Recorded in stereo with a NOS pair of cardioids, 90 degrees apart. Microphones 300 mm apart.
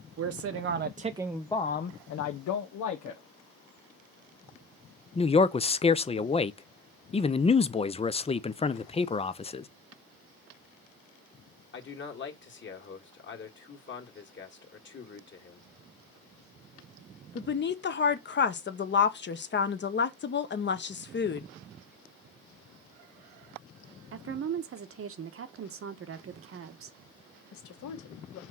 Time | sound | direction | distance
0.2 | a man speaking | 50° right | 0.9 m
5.2 | a man speaking | 20° left | 0.6 m
11.7 | a man speaking | 35° left | 1.9 m
17.4 | a woman speaking | 35° left | 1.0 m
24.1 | a woman speaking | 45° right | 1.0 m
27.5 | a woman speaking | 60° left | 1.6 m